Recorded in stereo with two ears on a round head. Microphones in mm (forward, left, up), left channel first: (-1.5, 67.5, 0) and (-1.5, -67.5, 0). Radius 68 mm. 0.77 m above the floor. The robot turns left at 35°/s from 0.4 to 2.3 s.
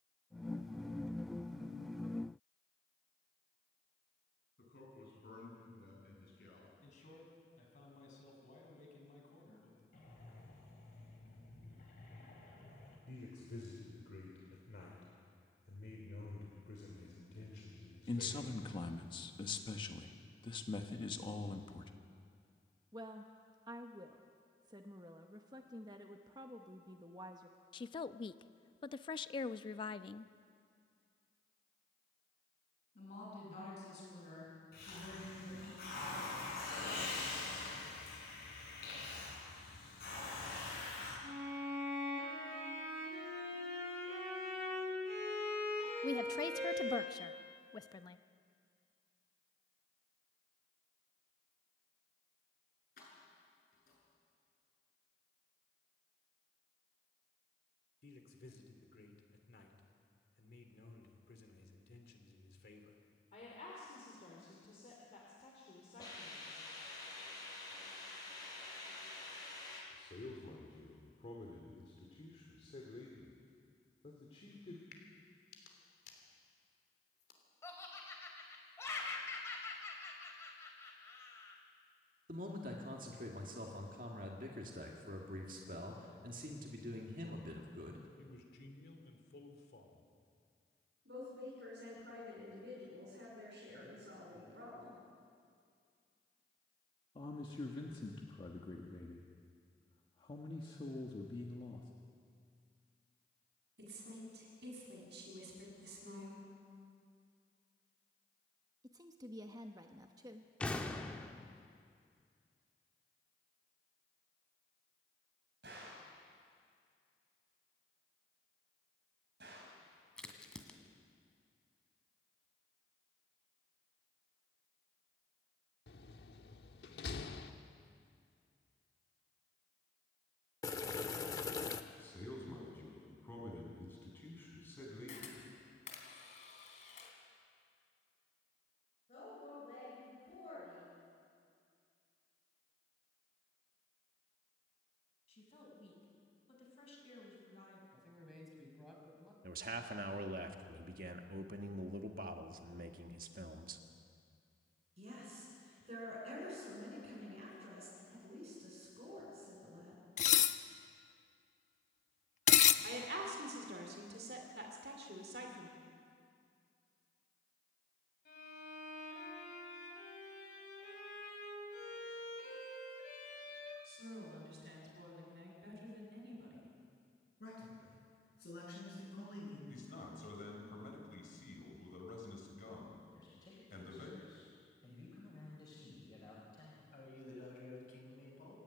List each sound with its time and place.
4.6 s a man speaking: 75° left (ahead or behind), 7.5 m
6.8 s a man speaking: 55° left (ahead or behind), 5.5 m
9.9 s breathing: 55° left (ahead or behind), 5 m
13.1 s a man speaking: 75° left (ahead or behind), 2.5 m
18.1 s a man speaking: 30° left (ahead or behind), 1.3 m
22.9 s a woman speaking: 25° right (ahead or behind), 0.9 m
27.7 s a woman speaking: 30° left (ahead or behind), 0.5 m
33.0 s a woman speaking: 45° left (ahead or behind), 8 m
34.7 s a hiss: 70° left (ahead or behind), 9.5 m
41.2 s a violin: 40° right (ahead or behind), 8.5 m
46.0 s a woman speaking: 25° left (ahead or behind), 0.6 m
53.0 s keys jangling: 65° left (ahead or behind), 7 m
58.0 s a man speaking: 70° left (ahead or behind), 3 m
63.3 s a woman speaking: 45° left (ahead or behind), 3 m
66.0 s a hiss: 25° left (ahead or behind), 5.5 m
69.9 s a man speaking: 40° left (ahead or behind), 2 m
74.9 s a crack: 70° left (ahead or behind), 3 m
77.6 s laughter: 20° left (ahead or behind), 3.5 m
82.3 s a man speaking: 60° right (ahead or behind), 2 m
88.2 s a man speaking: 70° left (ahead or behind), 3 m
91.0 s a woman speaking: 85° right, 6 m
97.2 s a man speaking: 30° left (ahead or behind), 1.4 m
103.8 s a woman speaking: 80° right, 6.5 m
108.8 s a woman speaking: 25° right (ahead or behind), 0.9 m
110.6 s an explosion: 10° left (ahead or behind), 1.3 m
115.6 s a gunshot: 80° right, 6 m
120.2 s a crack: 5° left (ahead or behind), 1.8 m
125.9 s a door slam: 75° left (ahead or behind), 1.2 m
130.6 s boiling: 25° left (ahead or behind), 0.9 m
131.9 s a man speaking: 15° left (ahead or behind), 6 m
135.1 s a camera shutter: 50° left (ahead or behind), 3 m
139.1 s a woman speaking: 45° left (ahead or behind), 10 m
145.3 s a woman speaking: 40° left (ahead or behind), 6 m
147.9 s a man speaking: centre (ahead or behind), 5 m
149.4 s a man speaking: 60° right (ahead or behind), 1.4 m
155.0 s a woman speaking: 45° right (ahead or behind), 8.5 m
160.2 s dishes clattering: 50° left (ahead or behind), 0.7 m
162.8 s a woman speaking: 75° right (ahead or behind), 2.5 m
168.2 s a violin: 65° left (ahead or behind), 4.5 m
173.8 s a woman speaking: 80° right, 7 m
177.4 s a man speaking: 70° left (ahead or behind), 9.5 m
179.7 s a man speaking: 60° left (ahead or behind), 4.5 m
183.1 s a man speaking: 30° left (ahead or behind), 4 m
186.9 s a man speaking: 55° left (ahead or behind), 6.5 m